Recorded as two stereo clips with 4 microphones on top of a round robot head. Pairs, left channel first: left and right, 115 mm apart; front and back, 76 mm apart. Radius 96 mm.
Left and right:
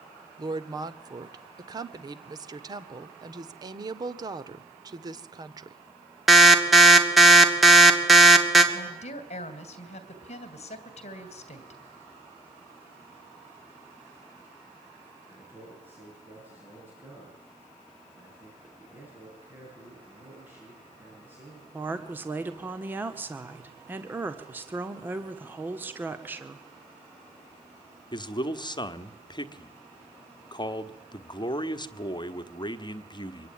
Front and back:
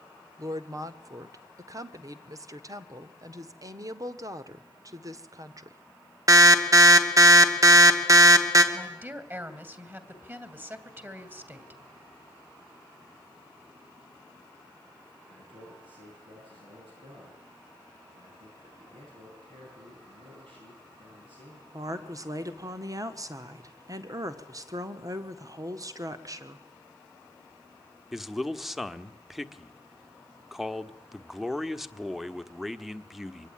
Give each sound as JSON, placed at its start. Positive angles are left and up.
{"t": 0.4, "sound": "a woman speaking", "azimuth_deg": -145, "distance_m": 1.3}
{"t": 6.3, "sound": "an alarm", "azimuth_deg": 180, "distance_m": 2.5}
{"t": 8.7, "sound": "a woman speaking", "azimuth_deg": 120, "distance_m": 2.5}
{"t": 15.3, "sound": "a man speaking", "azimuth_deg": -165, "distance_m": 7.5}
{"t": 21.7, "sound": "a woman speaking", "azimuth_deg": -160, "distance_m": 1.5}
{"t": 28.1, "sound": "a man speaking", "azimuth_deg": 95, "distance_m": 1.4}